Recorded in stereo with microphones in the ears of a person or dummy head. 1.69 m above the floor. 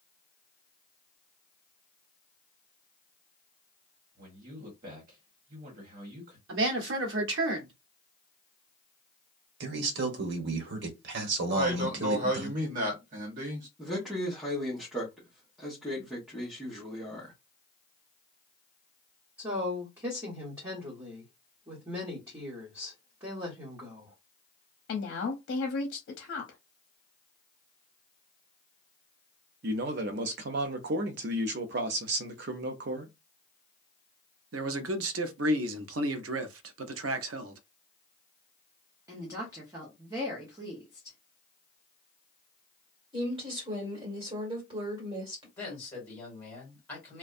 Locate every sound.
4.2 s a man speaking: 55° right (ahead or behind), 1.3 m
6.5 s a woman speaking: 75° right (ahead or behind), 0.8 m
9.6 s a man speaking: 65° right (ahead or behind), 1.0 m
11.5 s a man speaking: 60° right (ahead or behind), 1.2 m
13.8 s a man speaking: 5° right (ahead or behind), 1.0 m
19.4 s a woman speaking: 30° right (ahead or behind), 1.4 m
24.9 s a woman speaking: 60° left (ahead or behind), 0.7 m
29.6 s a man speaking: 65° right (ahead or behind), 0.6 m
34.5 s a man speaking: 80° right, 0.6 m
39.1 s a woman speaking: 25° right (ahead or behind), 0.8 m
43.1 s a woman speaking: 35° right (ahead or behind), 1.6 m
45.6 s a man speaking: 5° left (ahead or behind), 1.5 m